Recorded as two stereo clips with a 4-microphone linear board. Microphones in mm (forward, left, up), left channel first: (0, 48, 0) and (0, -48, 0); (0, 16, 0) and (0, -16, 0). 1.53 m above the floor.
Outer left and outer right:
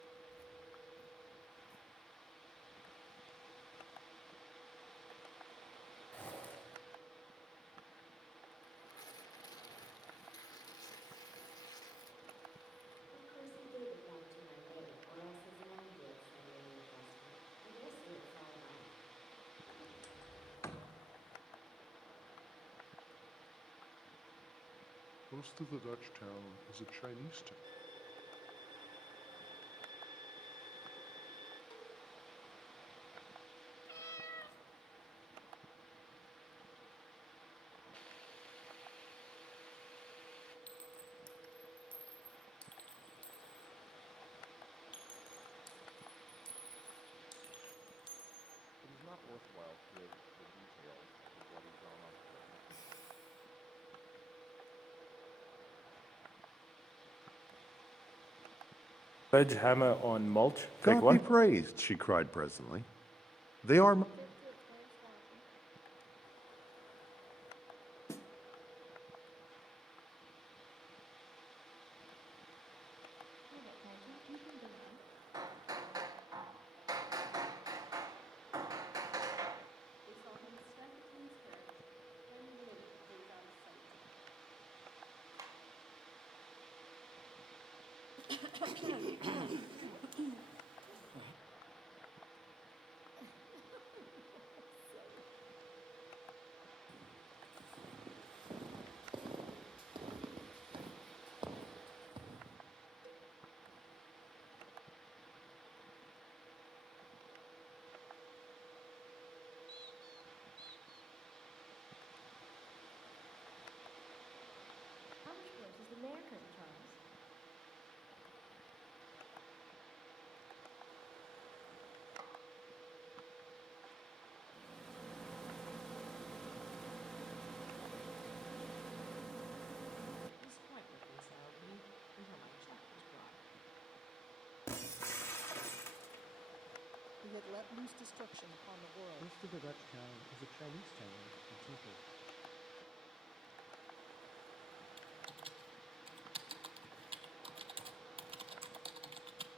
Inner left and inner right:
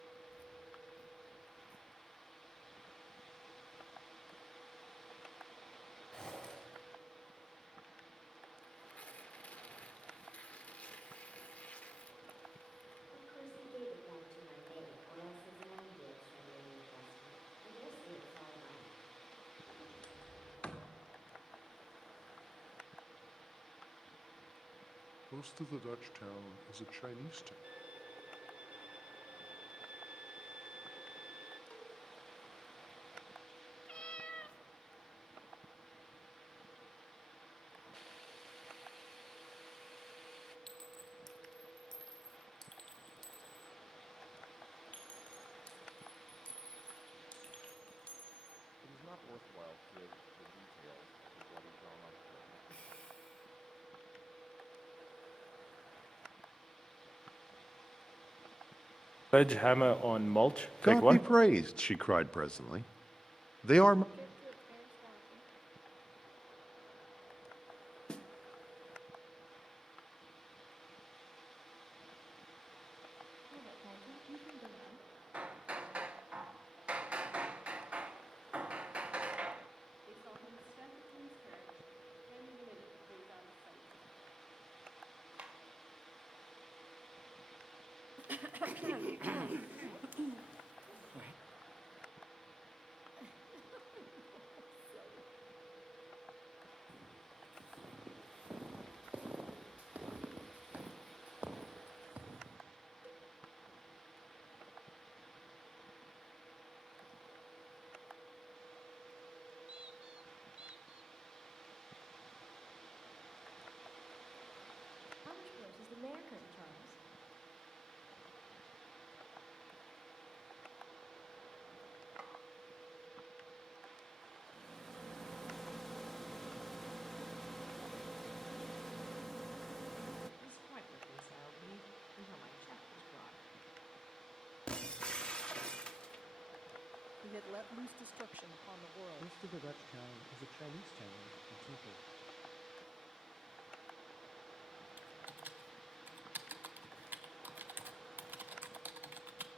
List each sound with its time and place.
0.3 s keys jangling: 75° right (ahead or behind), 2.5 m; by 5.2 s 80° right, 5 m
6.1 s a zipper: 20° left (ahead or behind), 8.5 m
8.6 s tearing paper: 45° left (ahead or behind), 1.5 m
13.1 s a woman speaking: 30° left (ahead or behind), 7 m
19.7 s a sliding door: 35° left (ahead or behind), 1.9 m
25.3 s a man speaking: 10° left (ahead or behind), 0.8 m
27.6 s a violin: 50° right (ahead or behind), 1.8 m
31.7 s a cowbell: 60° left (ahead or behind), 4 m
33.9 s a cat meowing: 30° left (ahead or behind), 1.2 m
37.9 s a hiss: 10° left (ahead or behind), 1.2 m
40.7 s a clink: 15° left (ahead or behind), 2.5 m
44.9 s a clink: 55° left (ahead or behind), 3.5 m
48.8 s a man speaking: 10° right (ahead or behind), 0.8 m
52.7 s breathing: 40° left (ahead or behind), 2 m
59.3 s hammering: 30° left (ahead or behind), 0.6 m
60.8 s a man speaking: 25° left (ahead or behind), 0.6 m
64.1 s a woman speaking: 45° right (ahead or behind), 1.5 m
68.1 s a snare drum: 30° left (ahead or behind), 0.7 m
73.5 s a woman speaking: 80° right, 2 m
75.3 s hammering: 40° right (ahead or behind), 1.0 m
80.1 s a woman speaking: 35° right (ahead or behind), 4 m
85.3 s a clap: 40° right (ahead or behind), 2.5 m
88.2 s throat clearing: 65° right (ahead or behind), 1.0 m
93.2 s a giggle: 40° right (ahead or behind), 1.5 m
96.9 s footsteps: 45° right (ahead or behind), 4.5 m; by 102.6 s 60° right (ahead or behind), 3 m
103.0 s a cowbell: 60° right (ahead or behind), 2.5 m
109.7 s a squeak: 45° right (ahead or behind), 1.5 m
115.2 s a woman speaking: 15° right (ahead or behind), 3 m
122.2 s a snare drum: 40° right (ahead or behind), 2.5 m
124.5 s a rattle: 5° left (ahead or behind), 0.9 m
130.4 s a woman speaking: 50° left (ahead or behind), 2.5 m
134.7 s breaking glass: 25° left (ahead or behind), 1.9 m
137.2 s a woman speaking: 50° right (ahead or behind), 0.8 m
139.2 s a man speaking: 5° left (ahead or behind), 1.0 m
145.0 s typing on a keyboard: 75° right (ahead or behind), 1.2 m